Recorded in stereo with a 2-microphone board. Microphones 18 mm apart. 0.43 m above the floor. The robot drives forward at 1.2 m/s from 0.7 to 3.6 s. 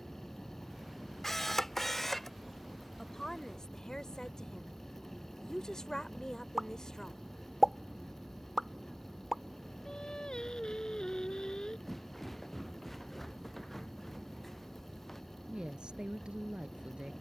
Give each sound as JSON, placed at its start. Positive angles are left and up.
{"t": 1.2, "sound": "a camera shutter", "side_deg": 20}
{"t": 3.0, "sound": "a woman speaking", "side_deg": 30}
{"t": 6.6, "sound": "a pop", "side_deg": -15}
{"t": 9.8, "sound": "singing", "side_deg": 50}
{"t": 11.9, "sound": "footsteps", "side_deg": 5}
{"t": 15.5, "sound": "a woman speaking", "side_deg": -65}